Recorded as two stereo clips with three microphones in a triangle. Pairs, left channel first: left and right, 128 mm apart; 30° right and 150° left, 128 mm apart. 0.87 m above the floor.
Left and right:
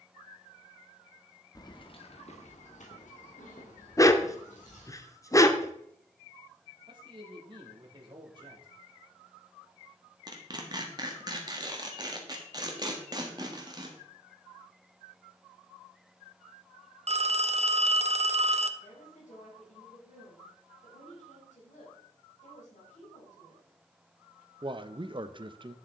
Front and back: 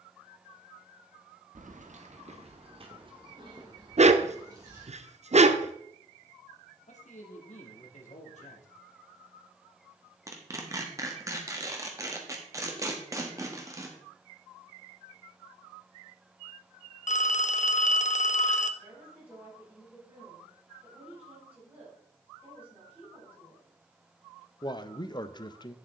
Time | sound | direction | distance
1.6 | keys jangling | 150° left | 1.1 m
4.0 | a dog barking | 150° left | 0.6 m
6.9 | a man speaking | 40° right | 2.5 m
10.3 | tearing paper | 145° right | 1.4 m
17.1 | a phone ringing | 50° right | 0.5 m
18.8 | a woman speaking | 75° left | 5 m
24.6 | a man speaking | 65° right | 0.6 m